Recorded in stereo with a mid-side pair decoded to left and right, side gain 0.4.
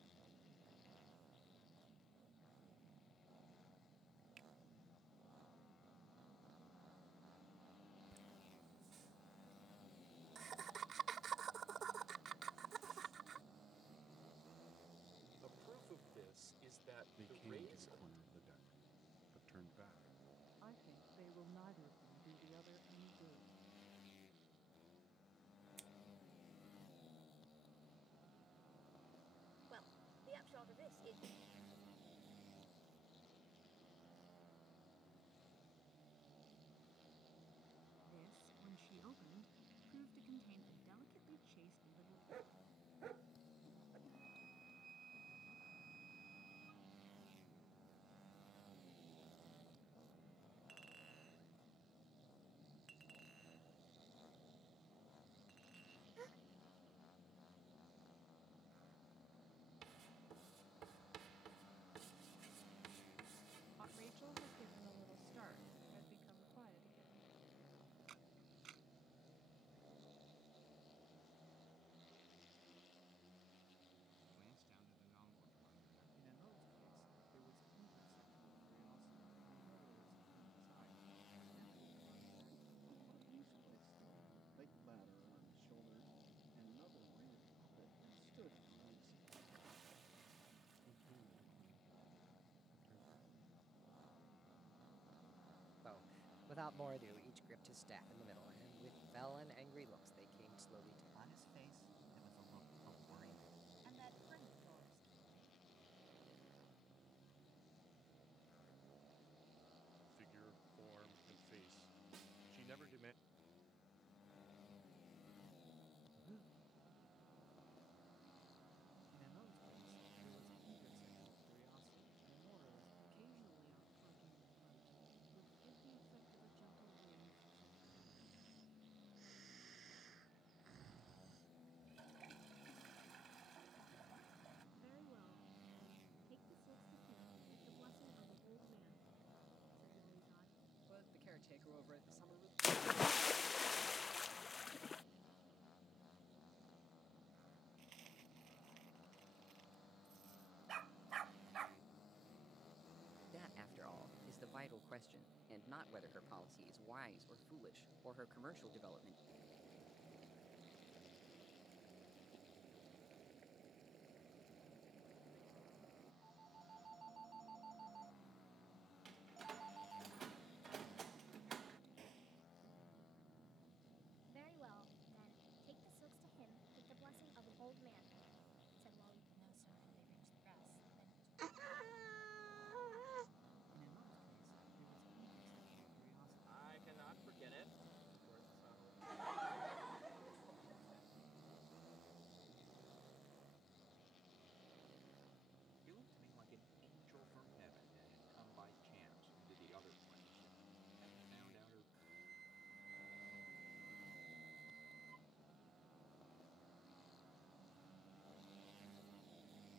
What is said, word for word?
Is that they the came rays to the corner of the deck, but turned back. I think they will neither of them do the other any good. Well, the upshot of this is... This, when she opened, proved to contain a delicately chased little... Rachel has given a little start, has become quiet again. Glanced down to the non-work monitor. In Annelle's case, there was imperceptible curiosity, desire, light ladder on his shoulder, and another ring that stood on his So, without more ado, each gripped his staff in the middle, and with fell and angry looks, they came slowly to... On his face, there was a look of worry. And that friend of yours. Figure, form, and face. She never demanded... In Annelle's case, there was an eager sexual curiosity, and Laura occasionally out clucking in front. With the effect of a gentle wind. Very well. Take the silks to him with the blessing of the old man, said the holy god. But the caretaker over at the summer room. That, after all, is the vital question, and not whether her policy is wise or foolish, or her commercial development. Very well, then. Take the silks to him with the blessing of an old man, said Wally. No, sir, they reached the grass. I cannot forget it. He looked to me like an angel from heaven that had come by chance into the other place and found out her...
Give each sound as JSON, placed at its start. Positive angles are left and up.
{"t": 4.4, "sound": "a finger snap", "azimuth_deg": -55}
{"t": 8.1, "sound": "laughter", "azimuth_deg": -60}
{"t": 15.4, "sound": "a man speaking", "azimuth_deg": -60}
{"t": 17.2, "sound": "a man speaking", "azimuth_deg": -40}
{"t": 20.6, "sound": "a woman speaking", "azimuth_deg": -65}
{"t": 25.8, "sound": "scissors", "azimuth_deg": -35}
{"t": 29.7, "sound": "a woman speaking", "azimuth_deg": -60}
{"t": 31.2, "sound": "a snare drum", "azimuth_deg": -60}
{"t": 38.1, "sound": "a woman speaking", "azimuth_deg": -70}
{"t": 42.3, "sound": "a dog barking", "azimuth_deg": -65}
{"t": 44.1, "sound": "a flute", "azimuth_deg": -50}
{"t": 50.7, "sound": "a clink", "azimuth_deg": -45}
{"t": 56.2, "sound": "a gasp", "azimuth_deg": -55}
{"t": 59.8, "sound": "writing", "azimuth_deg": -70}
{"t": 63.8, "sound": "a woman speaking", "azimuth_deg": -50}
{"t": 68.1, "sound": "a camera shutter", "azimuth_deg": -65}
{"t": 74.3, "sound": "a man speaking", "azimuth_deg": -65}
{"t": 76.2, "sound": "a man speaking", "azimuth_deg": -65}
{"t": 83.0, "sound": "a man speaking", "azimuth_deg": -65}
{"t": 89.3, "sound": "a splash", "azimuth_deg": -50}
{"t": 90.8, "sound": "a man speaking", "azimuth_deg": -60}
{"t": 95.8, "sound": "a man speaking", "azimuth_deg": -25}
{"t": 101.1, "sound": "a man speaking", "azimuth_deg": -70}
{"t": 103.8, "sound": "a woman speaking", "azimuth_deg": -70}
{"t": 110.0, "sound": "a man speaking", "azimuth_deg": -40}
{"t": 112.1, "sound": "a snare drum", "azimuth_deg": -65}
{"t": 116.2, "sound": "breathing", "azimuth_deg": -20}
{"t": 119.1, "sound": "a man speaking", "azimuth_deg": -65}
{"t": 123.0, "sound": "a woman speaking", "azimuth_deg": -65}
{"t": 127.8, "sound": "snoring", "azimuth_deg": -60}
{"t": 131.8, "sound": "a toilet flushing", "azimuth_deg": -60}
{"t": 134.8, "sound": "a woman speaking", "azimuth_deg": -70}
{"t": 140.9, "sound": "a man speaking", "azimuth_deg": -70}
{"t": 142.6, "sound": "a splash", "azimuth_deg": 40}
{"t": 147.8, "sound": "a dropped coin", "azimuth_deg": -70}
{"t": 150.7, "sound": "a dog barking", "azimuth_deg": -65}
{"t": 153.3, "sound": "a man speaking", "azimuth_deg": -20}
{"t": 159.3, "sound": "boiling", "azimuth_deg": -60}
{"t": 166.2, "sound": "a phone ringing", "azimuth_deg": -45}
{"t": 169.1, "sound": "a door slam", "azimuth_deg": -55}
{"t": 172.0, "sound": "a gunshot", "azimuth_deg": -65}
{"t": 174.3, "sound": "a woman speaking", "azimuth_deg": -65}
{"t": 179.3, "sound": "a woman speaking", "azimuth_deg": -65}
{"t": 181.4, "sound": "a scream", "azimuth_deg": -70}
{"t": 183.7, "sound": "a man speaking", "azimuth_deg": -70}
{"t": 186.5, "sound": "a man speaking", "azimuth_deg": -60}
{"t": 189.0, "sound": "laughter", "azimuth_deg": -15}
{"t": 195.9, "sound": "a man speaking", "azimuth_deg": -65}
{"t": 201.9, "sound": "a flute", "azimuth_deg": -50}